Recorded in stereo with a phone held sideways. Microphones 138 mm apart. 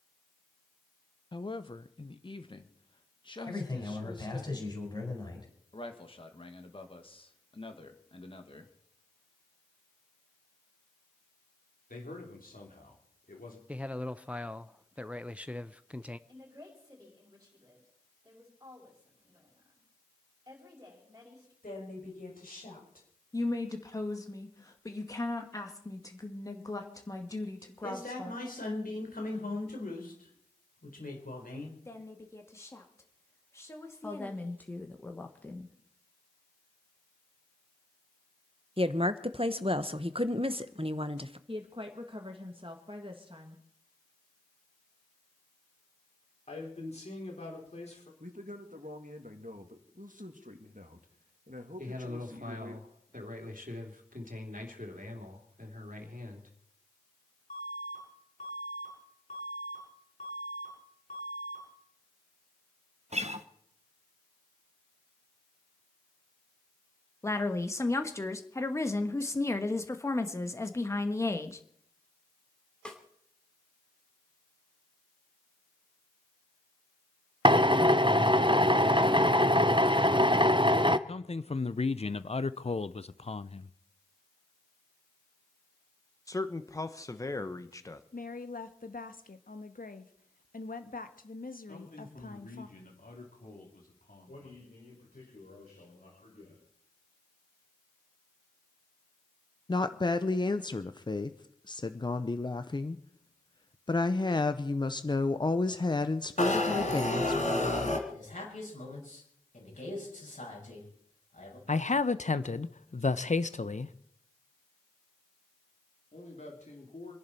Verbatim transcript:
However, in the evening, just Everything, as she however, was passed as standing, usual during the night. a rifle shot rang out above us, another and another. They heard of him somehow. It wasn't. They had a little file that rightly should have contained. In the great city in which he lived, there was always something going on. Every day, many. St- then they began to shout. You may depose me, but you cannot ask me to neglect my duty to Grosvenor. Is that my sunbeam coming home to roost? Which made Guelmain. Then they began to shout. Show us the All them in too that were locked in. He had marked the place well, so he couldn't miss it when he wanted to. F- he had quite recovered himself by this time. I have been seeing about a place for. We've begun at the wrong end, I know, but we'll soon straighten it out. And I hope he had a little file that rightly should have contained nitrate of ammo in her right hand. Latterly, some youngsters had arisen who sneered at his performances as behind the age. Something from the region of utter cold was upon him. Certain puffs of air reached us. Mary left the basket on the grave and went back to the misery Something of Pine Farm. Something from the region of utter cold was upon him. One evening in particular I shall not forget. Not badly answered, a faith, said Gondy, laughing. But I have, you must know, always had, in spite of my pains. In his happiest moments, in the gayest society, I have... I have attempted, thus hastily... Only about ten quarts.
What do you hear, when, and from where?
1.3 s a woman speaking: 35° left (ahead or behind), 0.8 m
3.5 s a man speaking: 30° left (ahead or behind), 4.5 m
5.7 s a man speaking: 40° left (ahead or behind), 1.7 m
11.9 s a man speaking: 85° left, 3.5 m
13.7 s a man speaking: 10° right (ahead or behind), 0.6 m
16.3 s a woman speaking: 20° right (ahead or behind), 6.5 m
21.6 s a woman speaking: 80° left, 6.5 m
23.3 s a woman speaking: 25° left (ahead or behind), 2 m
27.8 s a man speaking: 85° left, 4.5 m
31.9 s a woman speaking: 20° left (ahead or behind), 2.5 m
34.0 s a woman speaking: 10° left (ahead or behind), 1.4 m
38.8 s a woman speaking: 40° right (ahead or behind), 0.9 m
41.5 s a woman speaking: 40° right (ahead or behind), 1.4 m
46.5 s a man speaking: 50° left (ahead or behind), 4.5 m
48.2 s a man speaking: 70° right (ahead or behind), 1.8 m
51.8 s a man speaking: 75° right (ahead or behind), 3 m
57.5 s an alarm: 75° left (ahead or behind), 9.5 m
63.1 s a guitar: 50° right (ahead or behind), 1.0 m
67.2 s a woman speaking: 20° left (ahead or behind), 1.3 m
72.8 s a snare drum: 5° left (ahead or behind), 2.5 m
77.5 s a drill: 35° right (ahead or behind), 0.5 m
81.1 s a man speaking: 45° left (ahead or behind), 0.6 m
86.3 s a man speaking: 25° left (ahead or behind), 1.1 m
88.1 s a woman speaking: 85° left, 1.2 m
91.7 s a man speaking: 80° left, 3 m
94.3 s a man speaking: 70° left (ahead or behind), 6 m
99.7 s a woman speaking: 30° left (ahead or behind), 0.7 m
106.4 s a zipper: 55° left (ahead or behind), 1.9 m
108.1 s a man speaking: 65° left (ahead or behind), 6 m
111.7 s a man speaking: 60° left (ahead or behind), 0.7 m
116.1 s a man speaking: 55° left (ahead or behind), 3 m